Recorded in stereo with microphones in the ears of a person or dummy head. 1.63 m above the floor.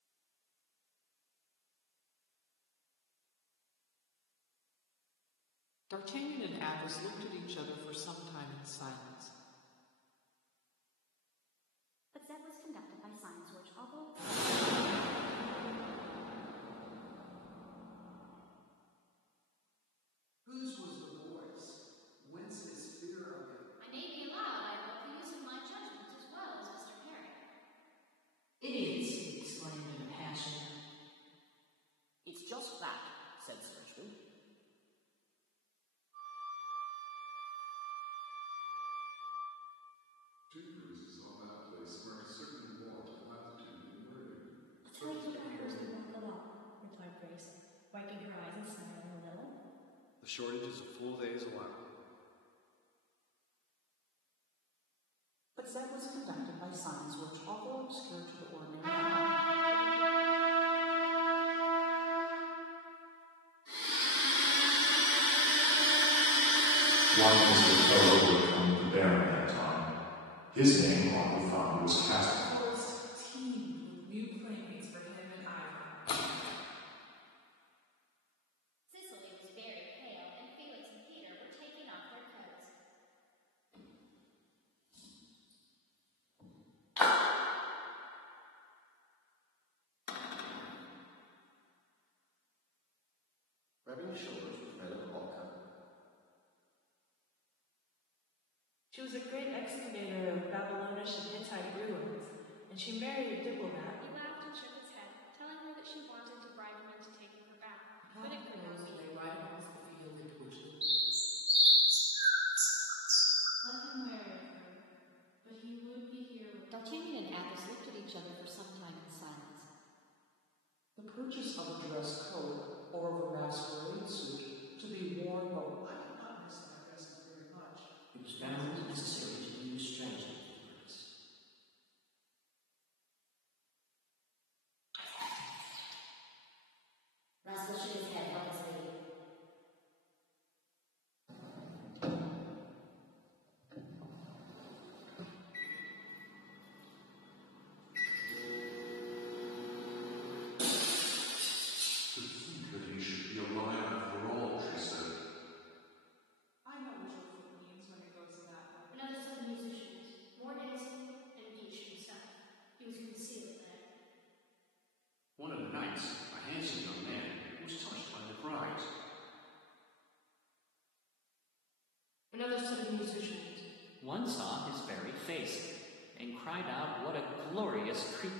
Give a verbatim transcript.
D'Artagnan and Athos looked at each other for some time in silence. But Zed was conducted by signs which, although... Whose was the voice? Whence this fear of it? I may be allowed, I hope, the use of my judgment as well as Mister Harry. Idiots! He exclaimed in a passion. It's just that, said Sir Richmond. Tinkers is on that place where a certain want of latitude and learning. Let's wait till the hairs and walk along, replied Grace, wiping her eyes and smiling a little. The shortage is a full day's allowed. But Zed was conducted by signs which, although obscure to the ordinary eye, one Mister Fellow would come to bear at that time. His name, on the found, was Casper. First team with new playmates for him and Ivor. Cicely was very pale, and Felix and Peter were taking off their coats. Rubbing shoulders with Madame Walcott. She was a great excavator of Babylonish and Hittite ruins, and she married a diplomat. He laughed and shook his head, telling her that she wanted to bribe him into taking her back. How but it could not be. They ride across the field into bushes. Let him wear it for her, but he would be here. D'Artagnan and Athos looked at each other for some time in silence. The purchase of a dress coat or of a masquerade suit to be worn by I did not miss my dresses very much. It was found necessary to use strategy for the purpose. Rascal shook his head helplessly. To think that he should be alive after all, she said. I know what your foot means when it goes to that way. Another son of musicians, Morganson and Guiche himself. He was concealed there. One of the knights, a handsome young man, was touched by the cries. Another son of musicians. One saw his very face and cried out what a glorious creature.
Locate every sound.
5.9 s a woman speaking: 70° left (ahead or behind), 0.7 m
12.1 s a woman speaking: 5° right (ahead or behind), 0.7 m
14.2 s a whoosh: 65° right (ahead or behind), 2 m
20.5 s a woman speaking: 65° right (ahead or behind), 1.9 m
23.8 s a woman speaking: 80° right, 1.3 m
28.6 s a woman speaking: 10° right (ahead or behind), 2.5 m
32.3 s a man speaking: 15° right (ahead or behind), 0.5 m
36.1 s a flute: 35° right (ahead or behind), 2.5 m
40.5 s a man speaking: 75° right (ahead or behind), 2 m
44.9 s a woman speaking: 45° right (ahead or behind), 1.1 m
50.2 s a man speaking: 60° left (ahead or behind), 0.6 m
55.6 s a woman speaking: 20° right (ahead or behind), 0.8 m
58.8 s a trumpet: 65° right (ahead or behind), 1.3 m
63.7 s a blender: 55° right (ahead or behind), 2.5 m
67.1 s a man speaking: 80° right, 2.5 m
72.4 s a woman speaking: 50° right (ahead or behind), 1.9 m
76.1 s a splash: 30° left (ahead or behind), 0.8 m
78.9 s a woman speaking: 35° right (ahead or behind), 1.0 m
83.7 s a drawer: 15° right (ahead or behind), 1.9 m
87.0 s a clap: 10° left (ahead or behind), 1.3 m
90.1 s a cupboard door: 55° left (ahead or behind), 0.6 m
93.9 s a man speaking: 15° right (ahead or behind), 1.3 m
98.9 s a woman speaking: 5° right (ahead or behind), 1.5 m
104.0 s a woman speaking: 45° right (ahead or behind), 0.8 m
108.0 s a woman speaking: 45° right (ahead or behind), 1.2 m
110.8 s a bird: 30° right (ahead or behind), 0.5 m
113.6 s a woman speaking: 65° right (ahead or behind), 2.5 m
116.7 s a woman speaking: 30° right (ahead or behind), 0.7 m
121.0 s a woman speaking: 25° right (ahead or behind), 1.1 m
125.8 s a woman speaking: 70° right (ahead or behind), 1.7 m
128.1 s a man speaking: 40° right (ahead or behind), 1.6 m
134.9 s chewing: 20° right (ahead or behind), 1.0 m
137.4 s a woman speaking: 45° right (ahead or behind), 2.5 m
141.3 s a sliding door: 20° right (ahead or behind), 0.5 m
145.5 s a microwave: 15° left (ahead or behind), 1.4 m
150.6 s breaking glass: 65° right (ahead or behind), 1.9 m
152.1 s a man speaking: 25° right (ahead or behind), 1.7 m
156.7 s a woman speaking: 25° right (ahead or behind), 1.9 m
158.9 s a woman speaking: 60° right (ahead or behind), 2.5 m
165.4 s a man speaking: 15° right (ahead or behind), 1.2 m
172.3 s a woman speaking: 55° left (ahead or behind), 1.2 m
174.0 s a man speaking: 5° right (ahead or behind), 0.9 m